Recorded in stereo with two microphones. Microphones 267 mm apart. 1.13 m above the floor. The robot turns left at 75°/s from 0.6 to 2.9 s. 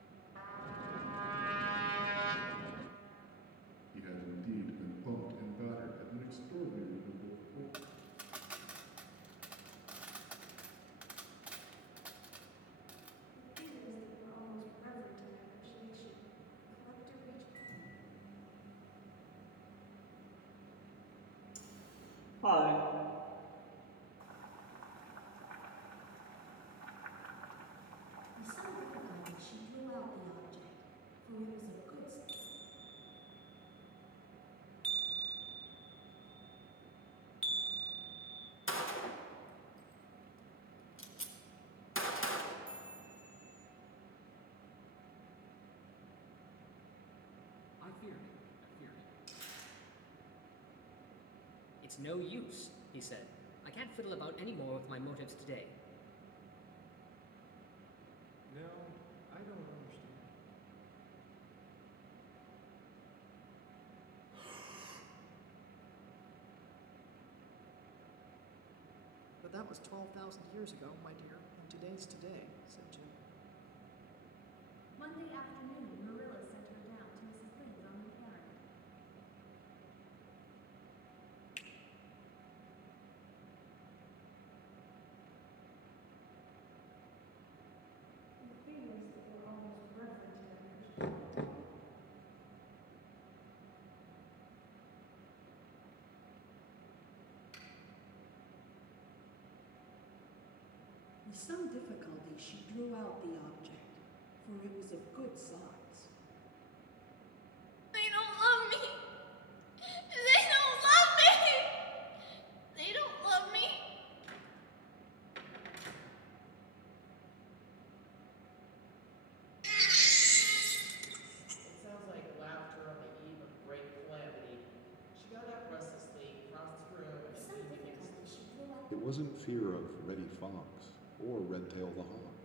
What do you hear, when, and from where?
0.3 s a trumpet: 110° right, 1.9 m; by 2.4 s 120° left, 1.9 m
3.9 s a man speaking: 80° right, 3 m
7.7 s a dropped coin: 5° right (ahead or behind), 0.8 m
13.3 s a woman speaking: 75° left (ahead or behind), 3 m
17.5 s a microwave: 30° right (ahead or behind), 3 m
21.6 s laughter: 60° left (ahead or behind), 2 m
24.2 s boiling: 80° right, 1.2 m
28.4 s a woman speaking: 85° right, 4.5 m
32.3 s a chime: 5° left (ahead or behind), 0.7 m
38.7 s a gunshot: 50° left (ahead or behind), 0.8 m
42.7 s a chime: 5° left (ahead or behind), 3.5 m
47.8 s a man speaking: 60° left (ahead or behind), 1.1 m
49.3 s crumpling: 85° left, 3.5 m
51.8 s a man speaking: 45° left (ahead or behind), 0.6 m
58.5 s a man speaking: 55° right (ahead or behind), 1.7 m
64.3 s breathing: 20° right (ahead or behind), 0.9 m
69.4 s a woman speaking: 70° right (ahead or behind), 0.6 m
75.0 s a woman speaking: 50° left (ahead or behind), 1.4 m
81.6 s a finger snap: 25° left (ahead or behind), 0.7 m
88.4 s a woman speaking: 60° right (ahead or behind), 1.8 m
91.0 s knocking: 40° left (ahead or behind), 0.6 m
97.5 s a finger snap: 20° left (ahead or behind), 3 m
101.2 s a woman speaking: 55° left (ahead or behind), 1.9 m
107.9 s crying: 45° left (ahead or behind), 0.5 m
114.2 s a cupboard door: 45° right (ahead or behind), 1.0 m
119.6 s a baby crying: 60° right (ahead or behind), 1.1 m
121.6 s a woman speaking: 25° left (ahead or behind), 5 m
127.3 s a woman speaking: 15° right (ahead or behind), 4 m
128.9 s a man speaking: 20° left (ahead or behind), 0.6 m